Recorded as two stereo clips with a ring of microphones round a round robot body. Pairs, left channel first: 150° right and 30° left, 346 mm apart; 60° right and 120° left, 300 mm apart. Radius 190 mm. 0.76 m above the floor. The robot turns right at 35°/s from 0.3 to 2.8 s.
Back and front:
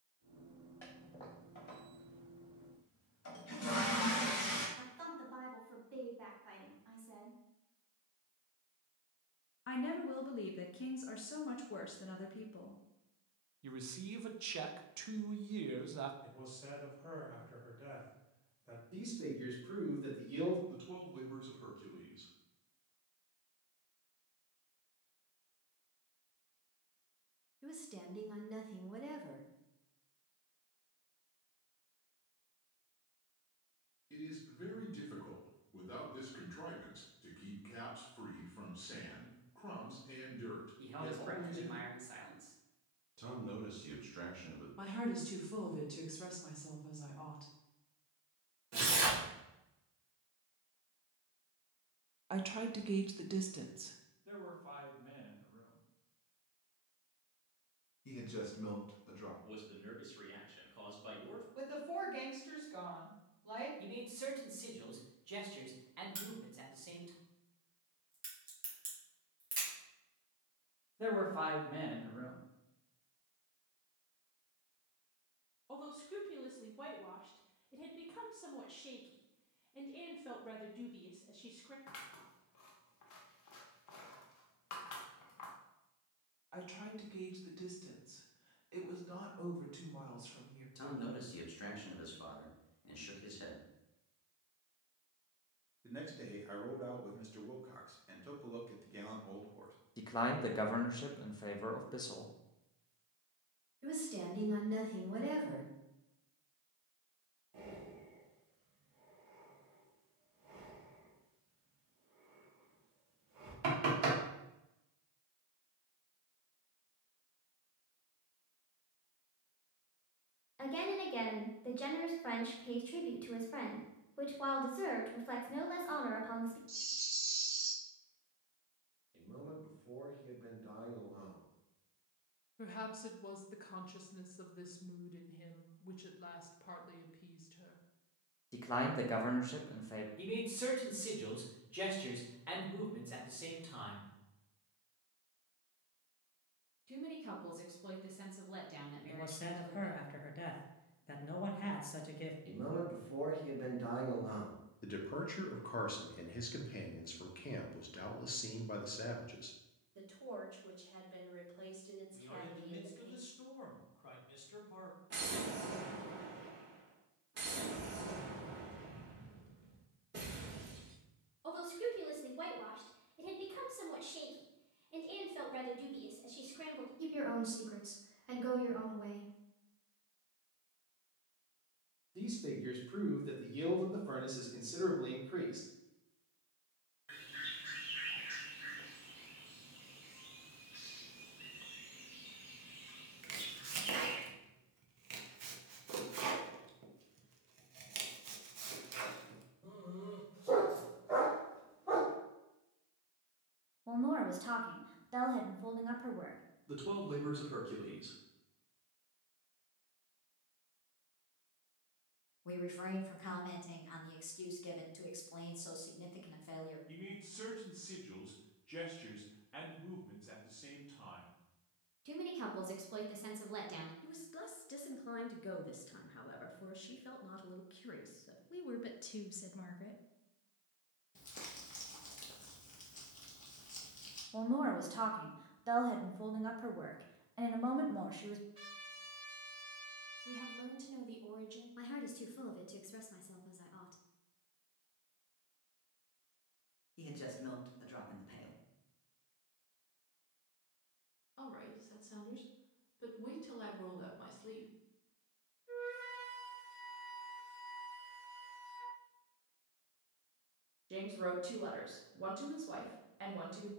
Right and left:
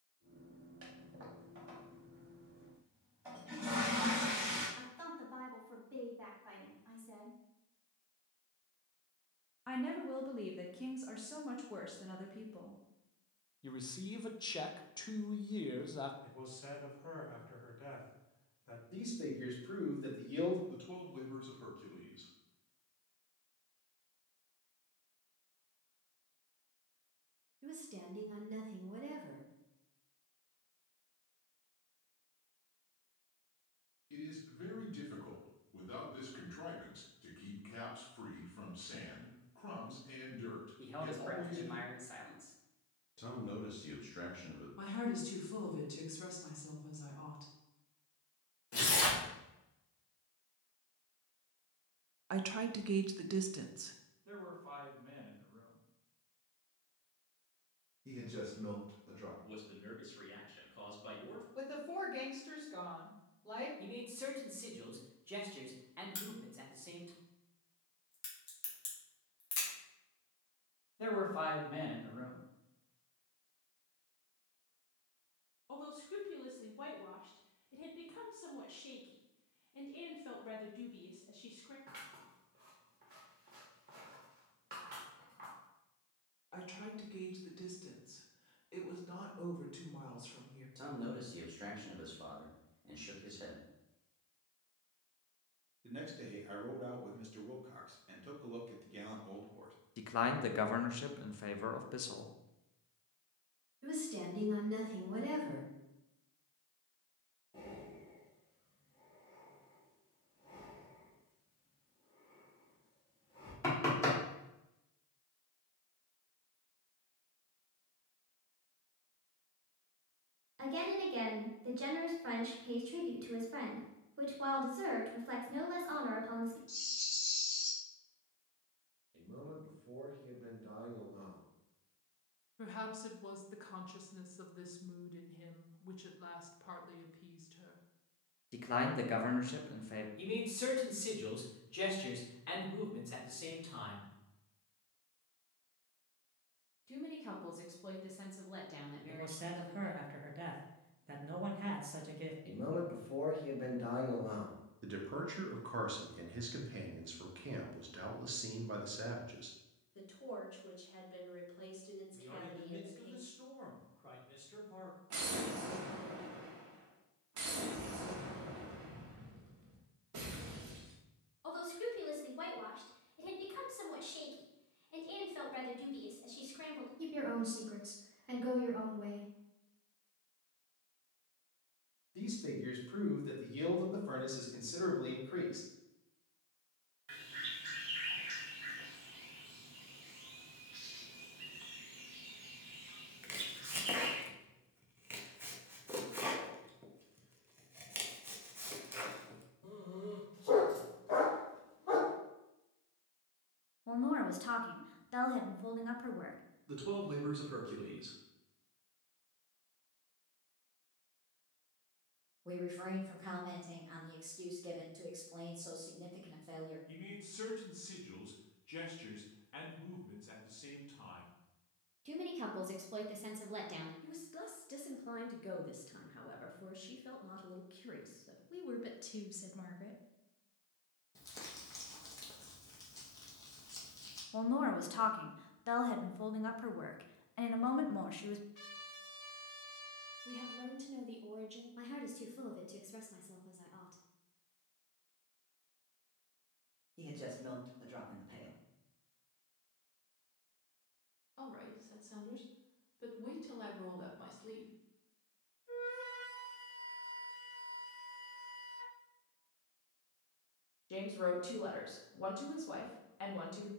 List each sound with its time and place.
0.8 s a toilet flushing: 130° left, 0.6 m; by 4.7 s 160° right, 0.6 m
4.8 s a woman speaking: 35° left, 1.8 m
9.7 s a woman speaking: 150° right, 0.6 m
13.6 s a man speaking: 15° left, 0.6 m
16.2 s a man speaking: 50° right, 1.9 m
18.9 s a man speaking: 10° right, 2 m
20.7 s a man speaking: 25° left, 2.0 m
27.6 s a woman speaking: 115° left, 0.7 m
34.1 s a man speaking: 70° right, 1.2 m
40.8 s a man speaking: 20° left, 1.0 m
43.2 s a man speaking: 10° right, 1.0 m
44.8 s a woman speaking: 65° right, 1.3 m
48.7 s tearing paper: 20° right, 1.8 m
52.3 s a woman speaking: 100° left, 0.5 m
54.2 s a man speaking: 95° left, 1.7 m
58.0 s a man speaking: 165° right, 1.6 m
59.4 s a man speaking: 15° right, 1.7 m
61.5 s a woman speaking: 15° left, 1.9 m
63.8 s a man speaking: 35° left, 1.4 m
66.2 s a crack: 35° right, 1.5 m
71.0 s a man speaking: 55° right, 1.8 m
75.7 s a woman speaking: 60° right, 0.7 m
81.9 s scissors: straight behind, 0.5 m
86.5 s a woman speaking: 15° left, 2.0 m
90.8 s a man speaking: 170° right, 1.0 m
95.8 s a man speaking: 100° left, 1.1 m
100.0 s a man speaking: 75° right, 0.5 m
103.8 s a woman speaking: 85° left, 1.7 m
107.5 s breathing: 15° left, 1.5 m
113.6 s knocking: 20° left, 1.5 m
120.6 s a woman speaking: 125° left, 1.1 m
126.7 s a rattle: 5° left, 1.1 m
129.1 s a man speaking: 85° left, 1.6 m
132.6 s a woman speaking: 95° right, 0.6 m
138.5 s a man speaking: 80° right, 0.7 m
140.2 s a man speaking: 55° right, 1.6 m
146.9 s a woman speaking: 10° left, 1.0 m
149.1 s a man speaking: 160° left, 0.7 m
152.4 s a man speaking: 5° right, 1.4 m
154.8 s a man speaking: 155° left, 0.7 m
159.9 s a woman speaking: 15° right, 1.6 m
162.1 s a man speaking: 140° right, 1.0 m
165.1 s an explosion: 90° left, 0.9 m
171.4 s a woman speaking: 40° right, 1.8 m
177.0 s a woman speaking: 60° left, 1.4 m
182.2 s a man speaking: 50° right, 1.4 m
187.1 s a bird: 115° left, 0.8 m
193.2 s chopping: 35° left, 0.7 m
199.6 s a dog barking: 55° right, 1.2 m
203.9 s a woman speaking: 45° right, 0.7 m
206.7 s a man speaking: 100° left, 1.5 m
212.4 s a woman speaking: 165° right, 0.9 m
216.9 s a man speaking: 60° right, 0.9 m
222.1 s a woman speaking: 60° left, 0.9 m
224.0 s a woman speaking: 110° right, 0.7 m
228.5 s a woman speaking: 100° right, 0.5 m
231.2 s crumpling: 125° right, 0.9 m
234.3 s a woman speaking: 45° right, 0.6 m
238.6 s a trumpet: 45° right, 1.5 m
240.2 s a woman speaking: 55° left, 1.0 m
241.8 s a woman speaking: 115° right, 0.7 m
247.0 s a man speaking: 170° right, 0.9 m
251.4 s a woman speaking: 105° right, 1.3 m
255.7 s a flute: 30° right, 1.5 m
260.9 s a woman speaking: 25° right, 0.9 m